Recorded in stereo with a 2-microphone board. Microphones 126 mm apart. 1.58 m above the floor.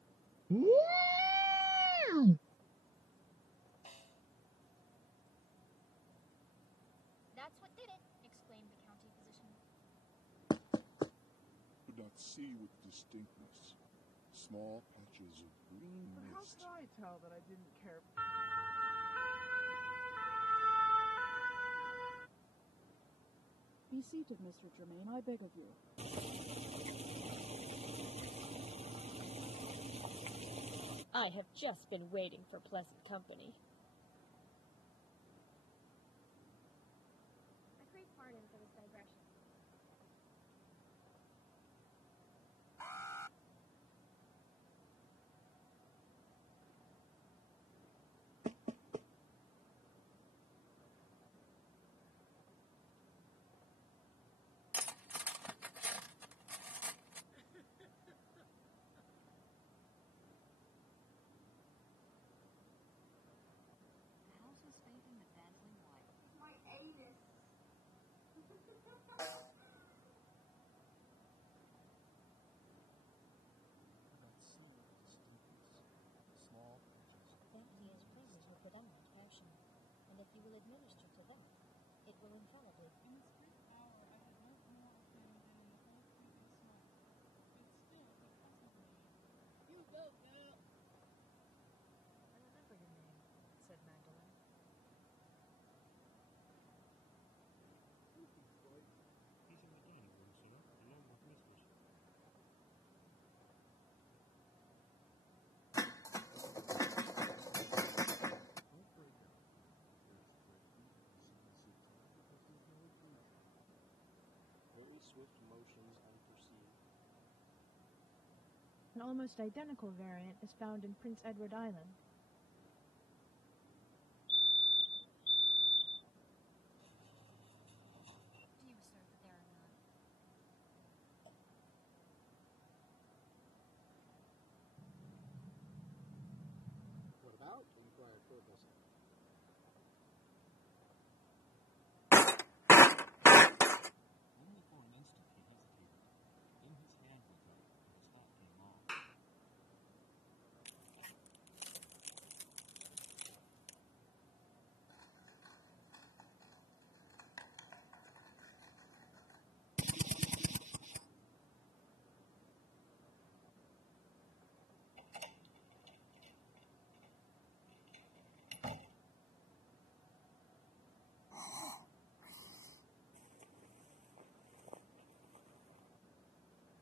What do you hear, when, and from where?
0.5 s a scream: 25° right (ahead or behind)
3.9 s a snare drum: 70° left (ahead or behind)
7.3 s a woman speaking: 5° left (ahead or behind)
10.5 s knocking: 35° left (ahead or behind)
11.9 s a man speaking: 65° right (ahead or behind)
16.2 s a woman speaking: 10° left (ahead or behind)
18.2 s a siren: 15° right (ahead or behind); by 22.3 s 5° right (ahead or behind)
23.9 s a woman speaking: 45° right (ahead or behind)
26.0 s boiling: 55° right (ahead or behind)
31.1 s a woman speaking: 45° left (ahead or behind)
37.8 s a woman speaking: 10° left (ahead or behind)
42.8 s an alarm: 20° left (ahead or behind)
48.5 s knocking: 70° right (ahead or behind)
54.7 s cutlery clinking: 15° right (ahead or behind)
57.3 s a giggle: 5° right (ahead or behind)
64.2 s a woman speaking: 10° right (ahead or behind)
66.2 s laughter: 20° right (ahead or behind)
69.2 s a snare drum: 25° left (ahead or behind)
74.1 s a man speaking: 40° right (ahead or behind)
77.5 s a woman speaking: 50° left (ahead or behind)
83.0 s a woman speaking: 70° left (ahead or behind)
89.7 s a child speaking: 70° right (ahead or behind)
92.3 s a woman speaking: 5° right (ahead or behind)
98.1 s a woman speaking: 25° left (ahead or behind)
99.5 s a man speaking: 75° left (ahead or behind)
105.7 s dishes clattering: 25° left (ahead or behind)
108.7 s a man speaking: 30° left (ahead or behind)
114.7 s a man speaking: 55° right (ahead or behind)
119.0 s a woman speaking: 10° right (ahead or behind)
124.3 s a fire alarm: 75° left (ahead or behind)
126.8 s a squeak: 55° right (ahead or behind)
128.6 s a woman speaking: centre (ahead or behind)
131.2 s dripping: 40° left (ahead or behind)
134.8 s an explosion: 10° right (ahead or behind)
137.2 s a man speaking: 50° right (ahead or behind)
142.1 s breaking glass: 20° left (ahead or behind)
144.3 s a man speaking: 60° left (ahead or behind)
148.9 s a clap: 5° left (ahead or behind)
150.7 s a crack: 60° left (ahead or behind)
154.9 s scissors: 30° left (ahead or behind)
159.8 s a drill: 80° right
165.0 s a door slam: 70° right (ahead or behind)
171.3 s breathing: 25° left (ahead or behind)
173.2 s footsteps: 80° right; by 175.9 s 60° right (ahead or behind)